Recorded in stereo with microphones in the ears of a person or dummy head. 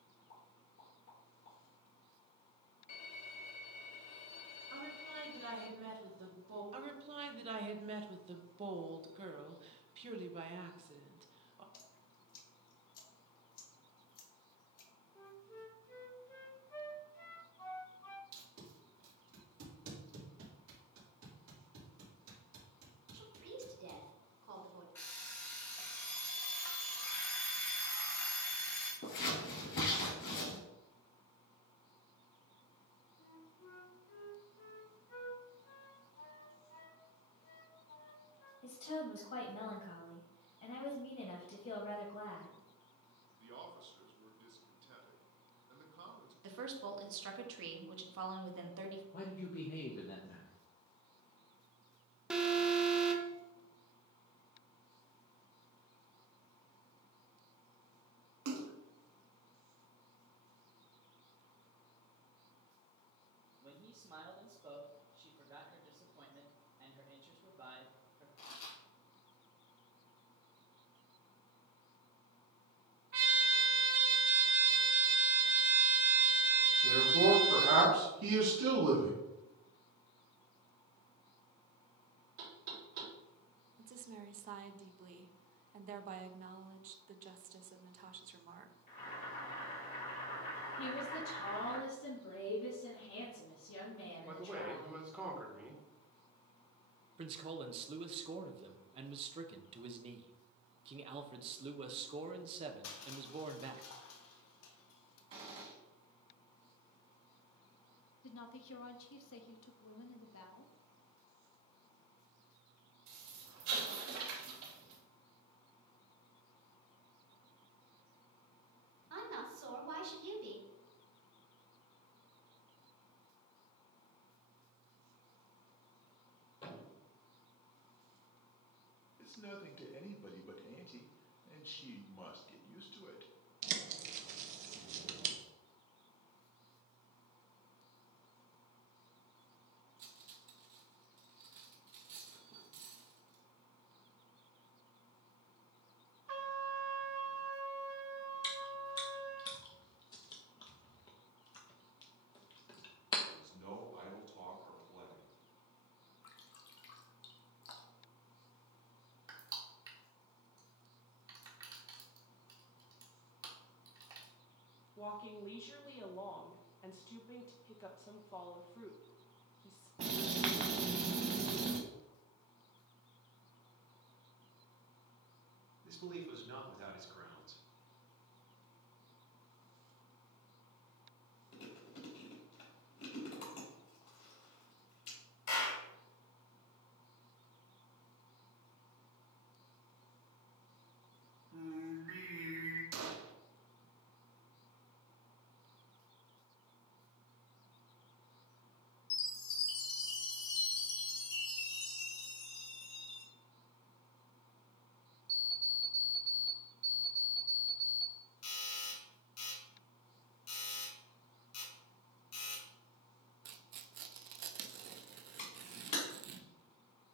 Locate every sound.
0.3 s a pop: 65° left (ahead or behind), 2.5 m
2.9 s a violin: 45° left (ahead or behind), 0.5 m
4.7 s a woman speaking: 85° right, 3 m
6.7 s a woman speaking: 35° right (ahead or behind), 1.0 m
11.7 s dripping: 45° left (ahead or behind), 1.1 m
15.2 s a flute: 15° left (ahead or behind), 0.9 m
18.3 s tape being pulled: 75° right (ahead or behind), 3 m
23.1 s a woman speaking: 80° right, 1.9 m
24.9 s an alarm clock: 15° left (ahead or behind), 1.2 m
29.0 s scissors: 55° left (ahead or behind), 2.5 m
33.2 s a flute: 55° left (ahead or behind), 1.2 m
38.6 s a woman speaking: 50° left (ahead or behind), 1.1 m
43.4 s a man speaking: 55° right (ahead or behind), 1.2 m
46.4 s a woman speaking: 70° right (ahead or behind), 1.2 m
49.1 s a man speaking: 50° left (ahead or behind), 0.9 m
52.3 s an alarm: 5° right (ahead or behind), 0.8 m
58.5 s a splash: 80° right, 1.1 m
63.6 s a man speaking: 25° right (ahead or behind), 1.4 m
68.4 s a pop: 80° left, 3.5 m
73.1 s a trumpet: 40° right (ahead or behind), 1.6 m
76.8 s a man speaking: 75° right (ahead or behind), 2.0 m
82.4 s knocking: 70° right (ahead or behind), 3.5 m
83.8 s a woman speaking: 45° right (ahead or behind), 0.6 m
88.9 s boiling: 50° left (ahead or behind), 2.5 m
90.8 s a woman speaking: 80° left, 3 m
94.3 s a man speaking: 10° right (ahead or behind), 1.5 m
97.2 s a man speaking: 30° right (ahead or behind), 0.8 m
102.8 s crushing: 75° left (ahead or behind), 0.8 m
105.3 s a gunshot: 30° right (ahead or behind), 2 m
108.2 s a woman speaking: 70° left (ahead or behind), 0.9 m
113.1 s an explosion: 70° right (ahead or behind), 3.5 m
119.1 s a woman speaking: 75° right (ahead or behind), 2 m
126.6 s a thud: 25° left (ahead or behind), 2 m
129.2 s a man speaking: 10° left (ahead or behind), 1.2 m
133.6 s a bird: 40° right (ahead or behind), 1.0 m
140.0 s cutlery clinking: 40° right (ahead or behind), 1.1 m
146.3 s a trumpet: 65° right (ahead or behind), 0.9 m
148.4 s chewing: 20° left (ahead or behind), 1.2 m
153.2 s a man speaking: 70° right (ahead or behind), 3 m
156.2 s dripping: 50° left (ahead or behind), 1.2 m
159.3 s crushing: 20° right (ahead or behind), 1.6 m
165.0 s a woman speaking: 15° left (ahead or behind), 1.1 m
170.0 s writing: 35° right (ahead or behind), 0.9 m
175.8 s a man speaking: 75° right (ahead or behind), 1.9 m
181.5 s chewing: 55° left (ahead or behind), 2.5 m
185.5 s a clap: 70° left (ahead or behind), 2 m
191.5 s singing: 65° right (ahead or behind), 2.5 m
192.9 s a gunshot: 75° right (ahead or behind), 0.9 m
199.1 s a chime: 60° left (ahead or behind), 0.9 m
205.3 s an alarm clock: 30° right (ahead or behind), 1.2 m
208.4 s a doorbell: 80° left, 2.5 m
213.4 s tearing paper: 50° right (ahead or behind), 0.6 m
215.4 s a camera shutter: 40° left (ahead or behind), 2.5 m